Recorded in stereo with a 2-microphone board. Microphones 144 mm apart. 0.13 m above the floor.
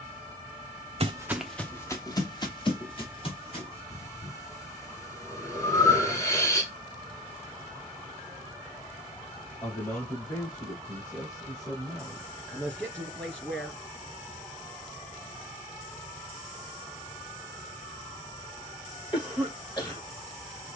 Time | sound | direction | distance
1.0 | footsteps | 40° right (ahead or behind) | 0.5 m
3.9 | breathing | 20° left (ahead or behind) | 1.8 m
9.6 | a man speaking | 20° left (ahead or behind) | 2.5 m
12.5 | a man speaking | 5° left (ahead or behind) | 2 m
19.1 | a cough | 35° left (ahead or behind) | 4.5 m